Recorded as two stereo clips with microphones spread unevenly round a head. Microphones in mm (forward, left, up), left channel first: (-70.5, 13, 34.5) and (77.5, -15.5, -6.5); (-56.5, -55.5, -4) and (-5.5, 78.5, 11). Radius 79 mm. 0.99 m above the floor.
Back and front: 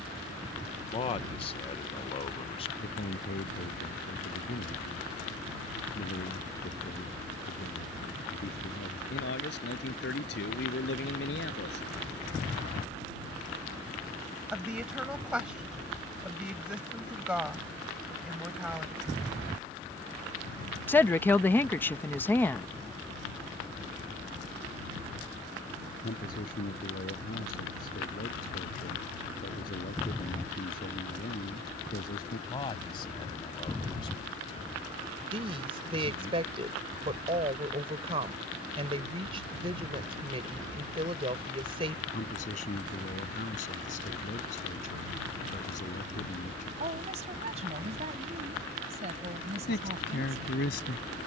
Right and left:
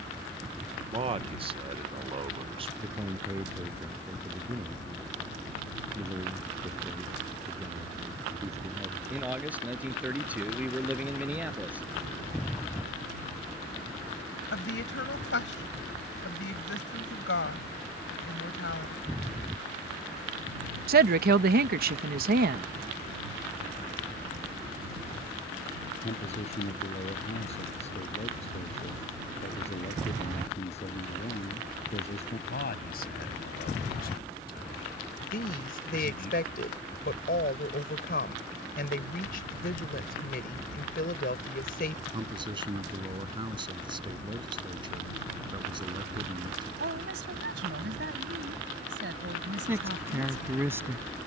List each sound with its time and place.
0.9 s a man speaking: 110° left
2.8 s a man speaking: 140° left
9.1 s a man speaking: 150° left
14.5 s a woman speaking: 95° right
20.9 s a woman speaking: 85° left
26.0 s a man speaking: 155° right
32.5 s a man speaking: 130° right
35.3 s a woman speaking: 70° right
42.1 s a man speaking: 125° left
46.8 s a woman speaking: 40° left
49.7 s a man speaking: 145° left